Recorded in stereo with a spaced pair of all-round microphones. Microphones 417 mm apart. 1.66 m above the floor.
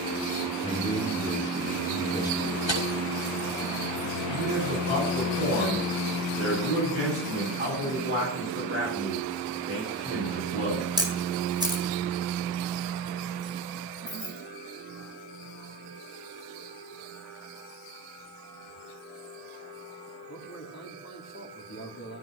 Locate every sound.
0.4 s a man speaking: 10° left (ahead or behind), 3 m
2.7 s tearing paper: 75° left (ahead or behind), 4.5 m
4.3 s a man speaking: 30° right (ahead or behind), 8.5 m
11.0 s a camera shutter: 10° right (ahead or behind), 2.5 m
14.1 s keys jangling: 40° left (ahead or behind), 2 m
20.3 s a man speaking: 35° left (ahead or behind), 3 m